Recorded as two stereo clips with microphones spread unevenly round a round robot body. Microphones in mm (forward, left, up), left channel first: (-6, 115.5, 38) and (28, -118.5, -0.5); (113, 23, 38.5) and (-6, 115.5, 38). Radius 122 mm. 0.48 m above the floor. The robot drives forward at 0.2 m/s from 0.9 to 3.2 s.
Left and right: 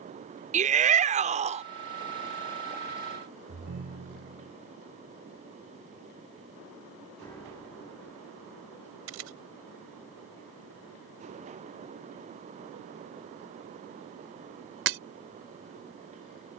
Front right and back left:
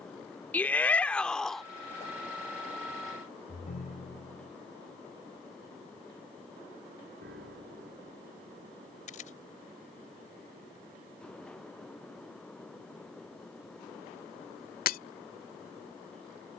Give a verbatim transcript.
Yeah!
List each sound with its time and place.
0.5 s a shout: 115° right; by 1.6 s 125° right
3.5 s a ringtone: 65° right
7.2 s a piano: straight behind
9.1 s a camera shutter: 85° right
14.9 s breaking glass: 50° right